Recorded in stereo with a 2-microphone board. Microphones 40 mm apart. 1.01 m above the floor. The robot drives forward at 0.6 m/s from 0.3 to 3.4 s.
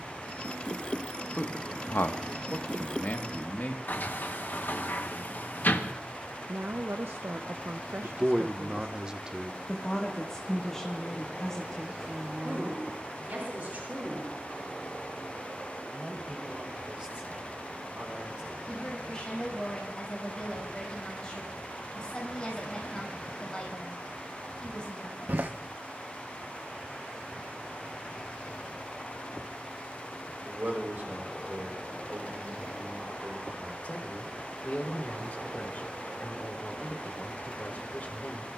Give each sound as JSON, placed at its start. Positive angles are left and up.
{"t": 1.4, "sound": "a man speaking", "side_deg": 75, "distance_m": 1.3}
{"t": 3.9, "sound": "a sliding door", "side_deg": 55, "distance_m": 0.9}
{"t": 6.5, "sound": "a woman speaking", "side_deg": -70, "distance_m": 0.5}
{"t": 8.0, "sound": "a man speaking", "side_deg": -25, "distance_m": 0.9}
{"t": 9.7, "sound": "a woman speaking", "side_deg": 20, "distance_m": 1.5}
{"t": 12.4, "sound": "a woman speaking", "side_deg": -40, "distance_m": 8.5}
{"t": 15.9, "sound": "a man speaking", "side_deg": -15, "distance_m": 3.5}
{"t": 18.7, "sound": "a woman speaking", "side_deg": 20, "distance_m": 5.5}
{"t": 25.3, "sound": "a door slam", "side_deg": -50, "distance_m": 0.8}
{"t": 30.4, "sound": "a man speaking", "side_deg": -50, "distance_m": 3.5}
{"t": 33.8, "sound": "a man speaking", "side_deg": 50, "distance_m": 3.0}